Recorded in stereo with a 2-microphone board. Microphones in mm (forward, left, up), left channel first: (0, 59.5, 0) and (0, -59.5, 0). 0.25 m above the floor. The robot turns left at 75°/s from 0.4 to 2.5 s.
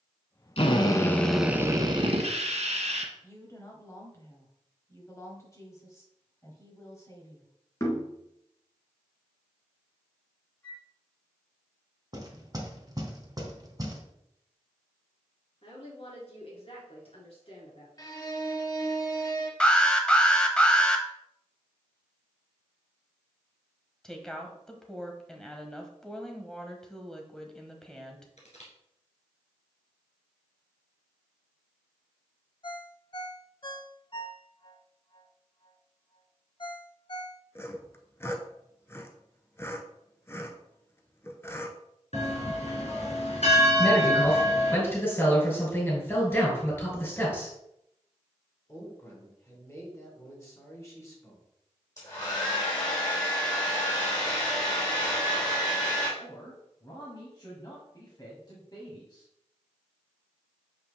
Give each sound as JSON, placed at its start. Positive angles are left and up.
{"t": 0.6, "sound": "a drill", "azimuth_deg": 60, "distance_m": 1.0}
{"t": 3.2, "sound": "a woman speaking", "side_deg": 25, "distance_m": 1.5}
{"t": 7.8, "sound": "knocking", "side_deg": 25, "distance_m": 1.8}
{"t": 10.6, "sound": "a flute", "side_deg": 10, "distance_m": 1.9}
{"t": 12.1, "sound": "knocking", "side_deg": -35, "distance_m": 1.5}
{"t": 15.6, "sound": "a woman speaking", "side_deg": 55, "distance_m": 3.0}
{"t": 18.0, "sound": "a violin", "side_deg": 30, "distance_m": 1.2}
{"t": 19.6, "sound": "an alarm", "side_deg": 10, "distance_m": 0.9}
{"t": 24.0, "sound": "a woman speaking", "side_deg": 5, "distance_m": 1.1}
{"t": 28.4, "sound": "crushing", "side_deg": 75, "distance_m": 2.5}
{"t": 32.6, "sound": "a ringtone", "side_deg": 40, "distance_m": 0.6}
{"t": 37.5, "sound": "sawing", "side_deg": 20, "distance_m": 0.8}
{"t": 42.1, "sound": "a bell", "side_deg": 70, "distance_m": 2.0}
{"t": 43.8, "sound": "a man speaking", "side_deg": 20, "distance_m": 3.5}
{"t": 48.7, "sound": "a man speaking", "side_deg": 25, "distance_m": 3.5}
{"t": 52.0, "sound": "a hair dryer", "side_deg": 25, "distance_m": 3.0}
{"t": 56.2, "sound": "a man speaking", "side_deg": 35, "distance_m": 1.7}